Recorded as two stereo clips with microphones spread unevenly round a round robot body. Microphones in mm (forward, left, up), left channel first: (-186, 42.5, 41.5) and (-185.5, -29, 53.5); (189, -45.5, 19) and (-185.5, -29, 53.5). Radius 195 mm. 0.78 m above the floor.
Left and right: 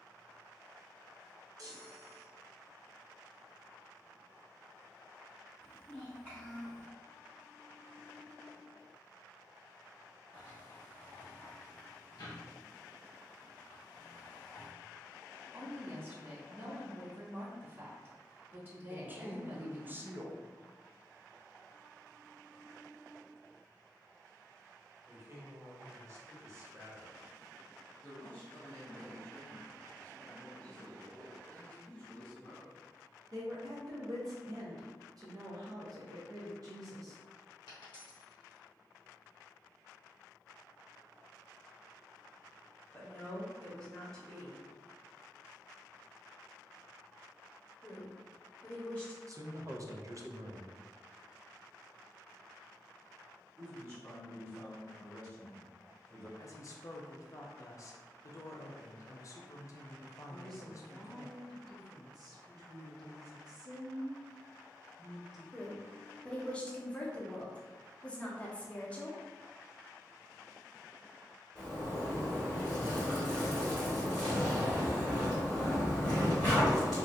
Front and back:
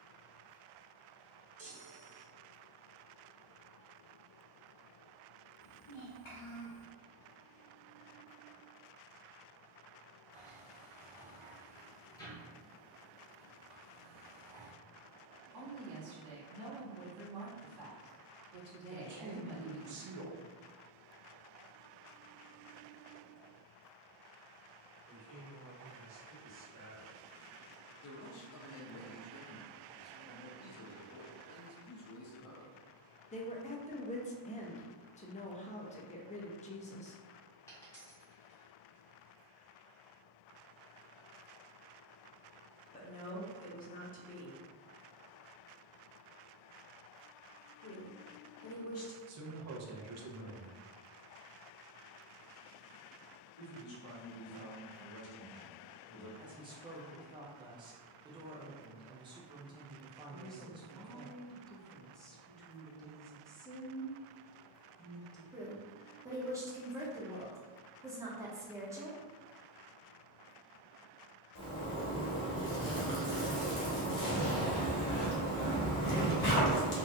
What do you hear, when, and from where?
1.6 s a chime: 115° right, 0.7 m
5.6 s a child speaking: 5° left, 0.9 m
10.3 s a sliding door: 80° left, 0.7 m
15.5 s a woman speaking: 155° right, 1.6 m
18.9 s a woman speaking: 160° right, 0.8 m
25.1 s a man speaking: 140° right, 1.6 m
28.0 s a man speaking: 30° left, 0.5 m
33.3 s a woman speaking: 65° right, 0.5 m
37.7 s a dropped coin: 85° left, 0.5 m
42.9 s a woman speaking: 30° left, 0.7 m
47.8 s a woman speaking: 30° left, 0.8 m
49.3 s a man speaking: 135° right, 0.7 m
53.6 s a man speaking: 20° left, 1.0 m
56.4 s a woman speaking: 100° left, 0.5 m
60.3 s a woman speaking: 85° right, 0.9 m
65.5 s a woman speaking: 95° left, 0.6 m
71.5 s a zipper: 5° left, 1.1 m